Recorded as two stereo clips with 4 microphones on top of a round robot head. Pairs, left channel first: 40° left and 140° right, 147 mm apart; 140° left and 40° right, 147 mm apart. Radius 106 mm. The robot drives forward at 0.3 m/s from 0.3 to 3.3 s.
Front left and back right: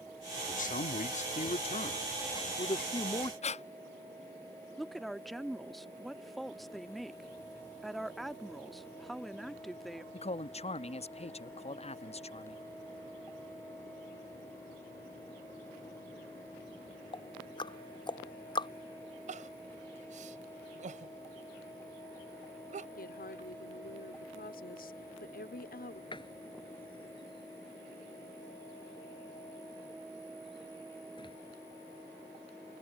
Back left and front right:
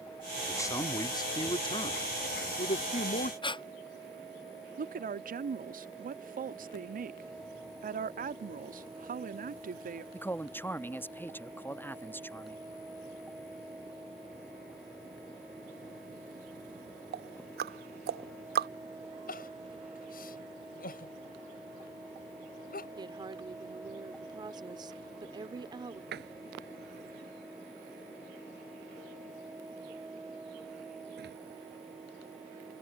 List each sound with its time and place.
0.5 s a man speaking: 70° left; by 3.3 s 105° left
3.4 s breathing: 85° left
4.8 s a woman speaking: 50° right
10.1 s a man speaking: 70° left
17.1 s ticking: 20° right
19.3 s crying: 175° left
23.0 s a woman speaking: 20° left
26.1 s a door slam: 20° right